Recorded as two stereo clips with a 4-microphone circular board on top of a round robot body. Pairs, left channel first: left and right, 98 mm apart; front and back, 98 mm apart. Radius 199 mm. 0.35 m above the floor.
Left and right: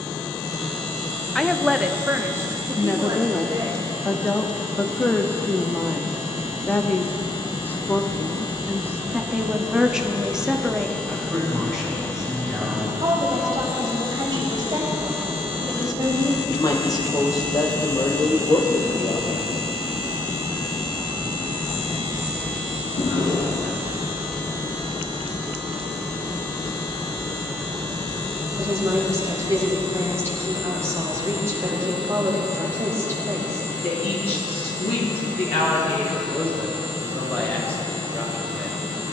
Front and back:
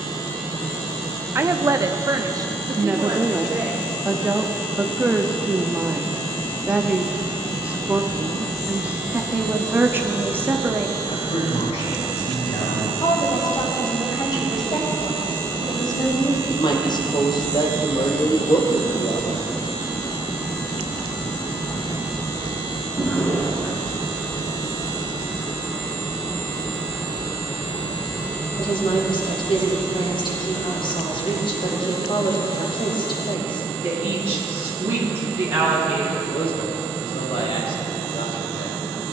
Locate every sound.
1.4 s a woman speaking: 165° left, 0.9 m; by 3.8 s 130° right, 1.6 m
2.8 s a woman speaking: 125° left, 1.0 m
9.1 s a woman speaking: 165° right, 1.5 m
11.1 s a man speaking: 5° right, 4.5 m
13.0 s a woman speaking: 45° right, 3 m
16.5 s a woman speaking: 40° left, 2 m
23.0 s a drawer: 65° left, 3 m
28.6 s a woman speaking: 30° right, 3 m
33.8 s a woman speaking: 115° left, 5 m
36.3 s a man speaking: 20° left, 3 m